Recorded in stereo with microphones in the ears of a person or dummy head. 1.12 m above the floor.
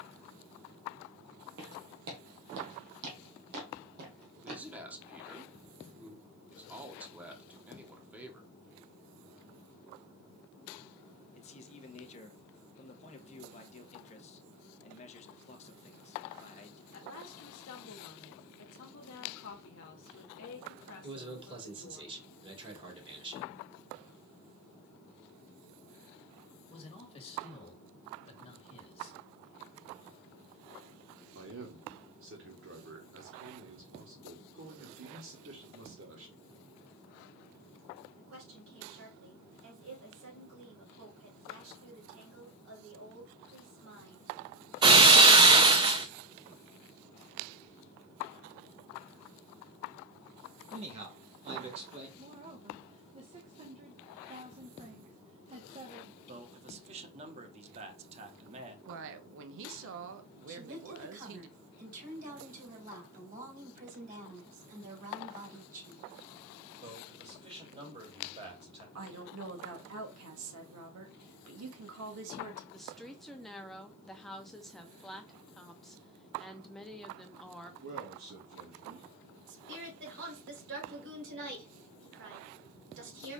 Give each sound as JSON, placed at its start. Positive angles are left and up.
{"t": 1.6, "sound": "footsteps", "side_deg": -50, "distance_m": 1.6}
{"t": 4.4, "sound": "a man speaking", "side_deg": -5, "distance_m": 1.0}
{"t": 11.3, "sound": "a man speaking", "side_deg": 35, "distance_m": 1.0}
{"t": 16.9, "sound": "a woman speaking", "side_deg": 75, "distance_m": 1.1}
{"t": 21.0, "sound": "a man speaking", "side_deg": -30, "distance_m": 2.5}
{"t": 26.7, "sound": "a man speaking", "side_deg": 30, "distance_m": 1.6}
{"t": 31.4, "sound": "a man speaking", "side_deg": -55, "distance_m": 1.2}
{"t": 38.2, "sound": "a woman speaking", "side_deg": -80, "distance_m": 3.5}
{"t": 44.8, "sound": "breaking glass", "side_deg": -25, "distance_m": 0.5}
{"t": 50.7, "sound": "a man speaking", "side_deg": -35, "distance_m": 0.8}
{"t": 52.2, "sound": "a woman speaking", "side_deg": -30, "distance_m": 0.7}
{"t": 56.3, "sound": "a man speaking", "side_deg": -30, "distance_m": 0.9}
{"t": 58.9, "sound": "a woman speaking", "side_deg": -65, "distance_m": 0.6}
{"t": 60.5, "sound": "a woman speaking", "side_deg": -45, "distance_m": 3.5}
{"t": 66.8, "sound": "a man speaking", "side_deg": -25, "distance_m": 2.0}
{"t": 69.0, "sound": "a woman speaking", "side_deg": -85, "distance_m": 1.3}
{"t": 72.7, "sound": "a woman speaking", "side_deg": 5, "distance_m": 0.6}
{"t": 77.8, "sound": "a man speaking", "side_deg": -75, "distance_m": 1.3}
{"t": 79.5, "sound": "a woman speaking", "side_deg": -65, "distance_m": 2.0}